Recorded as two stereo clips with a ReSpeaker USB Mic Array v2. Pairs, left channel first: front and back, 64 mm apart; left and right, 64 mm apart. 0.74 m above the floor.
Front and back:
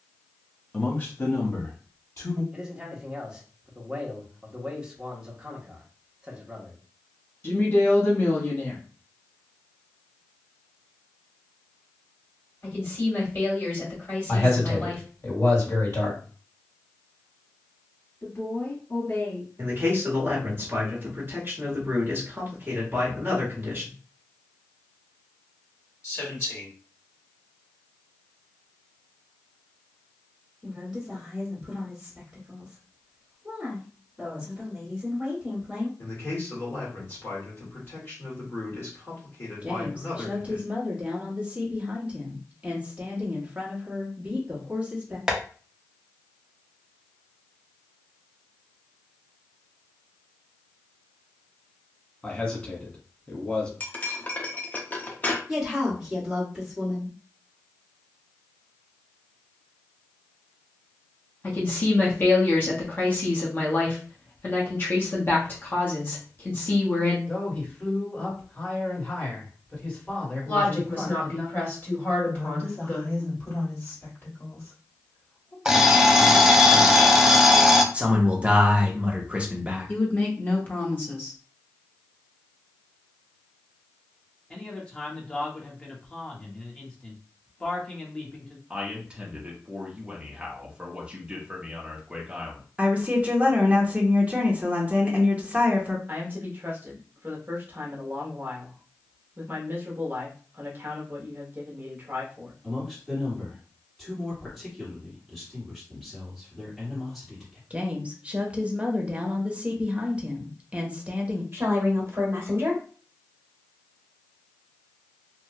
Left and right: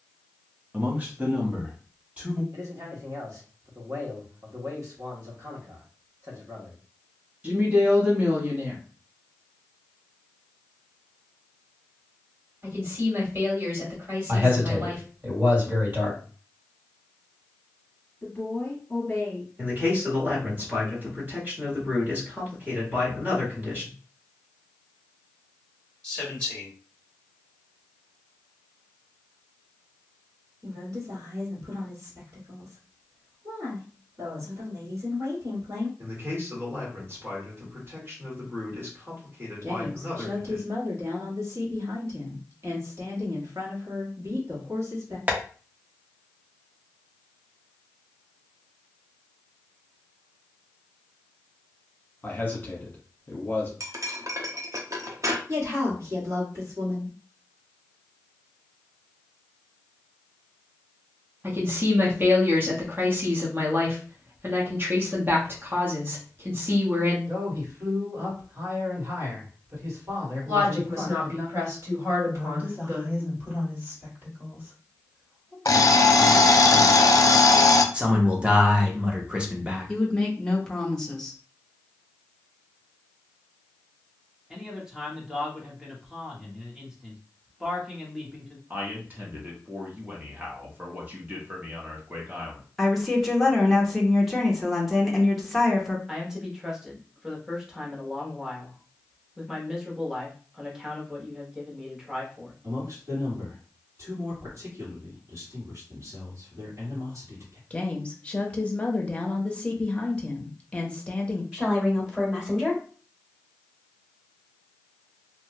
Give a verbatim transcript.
Amongst the number, two... It isn't anything else but the wail of the wave swans of Connachar, said his brother. Jimmie Dale the millionaire. I can see my failures at the crisis I hesitated. of my life. It was very dark. The boy obeyed. In the case of the labyrinth spider, the protection of the brood is complicated by another condition. seventeen. He rubbed his eyes and put on his spectacles. Why, those are the ladies-in-waiting playing. In the case of the labyrinth spider, the protection of the brood is complicated James by another shoved condition. his mother down on the seat behind him, and standing in front of her, beat the horse's back. I hesitated. It was... Yet how he had loved this woman. I can see my failures at the crises of my life, and I can trace them back to causes, can see wherein... So he flew up higher and higher, but his father... Logic must not be pressed too hard upon his eyes and put on his spectacles. Someone will die, muttered Crispin back. He would make no promises. Any other time, the dog would have been upon him in an instant, barking and leaping to... I intended it for you anyhow, for what you did for me on Earthquake Island. I received your letter announcing your journey to London and your desire for... I am to be trusted, for the first time in a long while, with my miserable life, on account of what you have given me to try for. Amongst the number, two more particularly distinguished themselves for their animosity to... James shoved his mother down on the seat behind him, and standing... Shall I ring up for a messenger?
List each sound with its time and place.
0.7 s a man speaking: 55° right, 0.7 m; by 2.4 s 25° right, 1.9 m
2.5 s a man speaking: 105° right, 1.2 m
7.4 s a woman speaking: 35° right, 0.9 m
12.6 s a woman speaking: 45° right, 2 m
14.3 s a man speaking: 40° right, 2 m
18.2 s a woman speaking: 40° left, 1.3 m
19.6 s a man speaking: 135° right, 1.3 m
26.0 s a man speaking: 15° left, 1.3 m
30.6 s a woman speaking: 105° right, 1.9 m
36.0 s a man speaking: 45° right, 1.8 m
39.6 s a woman speaking: 115° right, 1.3 m
45.3 s tapping: 115° right, 0.7 m
52.2 s a man speaking: 55° left, 1.1 m
53.8 s cutlery clinking: 60° right, 0.6 m
55.5 s a woman speaking: 95° right, 1.8 m
61.4 s a woman speaking: 45° right, 0.9 m
67.3 s a man speaking: 65° right, 1.8 m
70.5 s a woman speaking: 55° right, 1.9 m
72.2 s a woman speaking: 45° right, 2 m
75.7 s an alarm clock: 100° left, 0.5 m
77.9 s a man speaking: 135° right, 0.8 m
79.9 s a woman speaking: 20° left, 0.7 m
84.5 s a man speaking: 30° right, 0.9 m
88.7 s a man speaking: 120° right, 0.9 m
92.8 s a woman speaking: 175° right, 0.7 m
96.1 s a man speaking: 165° right, 0.9 m
102.6 s a man speaking: 90° right, 1.8 m
107.7 s a woman speaking: 140° left, 0.6 m
111.5 s a woman speaking: 165° right, 1.5 m